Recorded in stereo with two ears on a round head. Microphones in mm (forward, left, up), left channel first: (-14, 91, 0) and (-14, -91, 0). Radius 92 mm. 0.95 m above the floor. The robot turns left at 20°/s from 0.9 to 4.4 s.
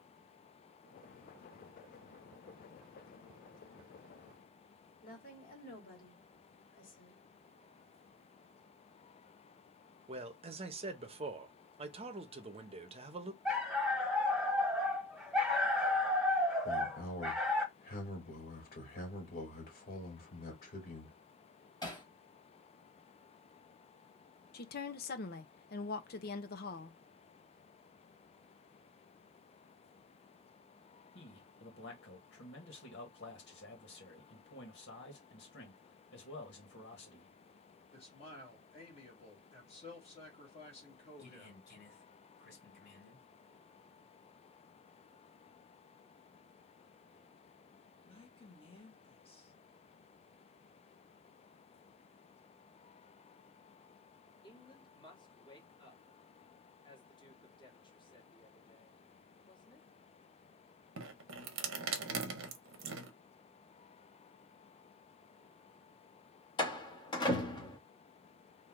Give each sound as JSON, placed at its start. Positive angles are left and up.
{"t": 5.0, "sound": "a woman speaking", "side_deg": 45, "distance_m": 2.5}
{"t": 10.1, "sound": "a man speaking", "side_deg": -30, "distance_m": 0.9}
{"t": 13.4, "sound": "a dog barking", "side_deg": -5, "distance_m": 1.2}
{"t": 16.6, "sound": "a man speaking", "side_deg": 50, "distance_m": 2.5}
{"t": 21.8, "sound": "hammering", "side_deg": 20, "distance_m": 2.0}
{"t": 24.5, "sound": "a woman speaking", "side_deg": 50, "distance_m": 0.7}
{"t": 31.1, "sound": "a man speaking", "side_deg": 60, "distance_m": 1.6}
{"t": 37.9, "sound": "a man speaking", "side_deg": 35, "distance_m": 2.0}
{"t": 41.2, "sound": "a man speaking", "side_deg": 55, "distance_m": 2.5}
{"t": 48.1, "sound": "a woman speaking", "side_deg": 30, "distance_m": 1.7}
{"t": 54.4, "sound": "a man speaking", "side_deg": 25, "distance_m": 1.9}
{"t": 61.0, "sound": "dripping", "side_deg": -70, "distance_m": 0.9}
{"t": 66.6, "sound": "a door slam", "side_deg": 25, "distance_m": 1.2}